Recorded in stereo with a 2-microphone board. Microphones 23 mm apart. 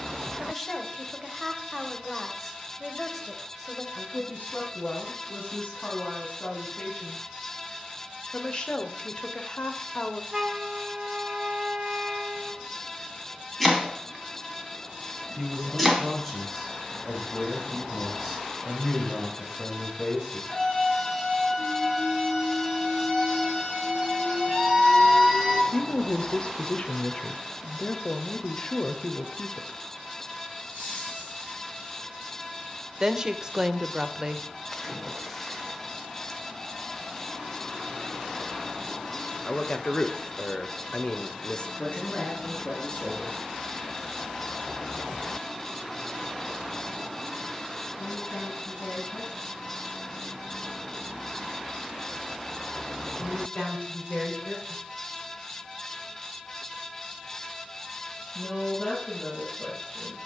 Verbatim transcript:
For the show, he took a half-hour glass, reversed it so that I hope he slept well, was Miss Carlyle's salutation. From a shelf he took a half-hour... He was unconscious of where he was and knew not the friendly faces. You know his disposition, Richard, and therefore may be sure he will keep it. Then she exclaimed abruptly, I'll look after Ruth, or, I mean, Miss Bertrand laughed and shrugged his shoulders. He was bound to be very careful. No, that's another question.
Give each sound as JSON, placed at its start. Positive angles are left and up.
{"t": 0.4, "sound": "a woman speaking", "side_deg": 5, "distance_m": 1.7}
{"t": 4.0, "sound": "a woman speaking", "side_deg": 50, "distance_m": 2.0}
{"t": 8.3, "sound": "a woman speaking", "side_deg": 35, "distance_m": 1.4}
{"t": 10.3, "sound": "a flute", "side_deg": -25, "distance_m": 0.7}
{"t": 13.6, "sound": "chopping", "side_deg": 5, "distance_m": 2.0}
{"t": 15.4, "sound": "a man speaking", "side_deg": 10, "distance_m": 6.0}
{"t": 20.5, "sound": "a scream", "side_deg": 20, "distance_m": 4.0}
{"t": 25.7, "sound": "a woman speaking", "side_deg": 35, "distance_m": 1.0}
{"t": 30.5, "sound": "laughter", "side_deg": 40, "distance_m": 5.0}
{"t": 33.0, "sound": "a woman speaking", "side_deg": -25, "distance_m": 0.9}
{"t": 34.7, "sound": "a splash", "side_deg": 10, "distance_m": 1.4}
{"t": 39.5, "sound": "a man speaking", "side_deg": 30, "distance_m": 1.1}
{"t": 41.8, "sound": "a man speaking", "side_deg": 45, "distance_m": 5.0}
{"t": 48.0, "sound": "a woman speaking", "side_deg": 20, "distance_m": 4.0}
{"t": 53.2, "sound": "a woman speaking", "side_deg": 40, "distance_m": 4.0}
{"t": 58.4, "sound": "a woman speaking", "side_deg": 40, "distance_m": 7.5}